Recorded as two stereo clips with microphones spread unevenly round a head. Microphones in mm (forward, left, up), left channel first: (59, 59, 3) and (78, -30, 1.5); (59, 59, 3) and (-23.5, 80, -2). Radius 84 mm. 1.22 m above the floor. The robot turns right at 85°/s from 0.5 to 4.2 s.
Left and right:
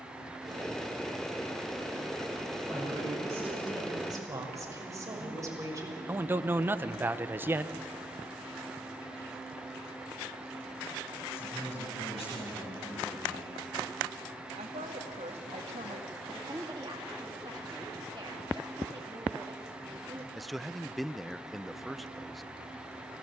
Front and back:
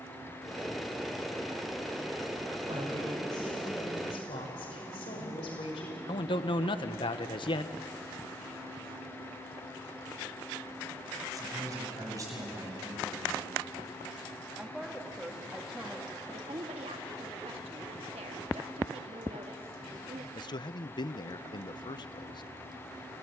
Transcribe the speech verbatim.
Olha, eu percebi algumas formas. Que são elas pra gente know and don't know nothing about it as yet. Suppose we understand our ability. A horrible truth I told if anybody asks, just take me word. As to having been there in the first place.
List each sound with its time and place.
2.7 s a woman speaking: 155° right, 6 m; by 6.0 s 25° right, 6 m
6.1 s a man speaking: 15° right, 1.0 m
11.3 s a man speaking: 120° left, 7.5 m
14.6 s a woman speaking: 110° right, 1.9 m
16.3 s a woman speaking: 145° right, 1.6 m
20.4 s a man speaking: 10° left, 0.7 m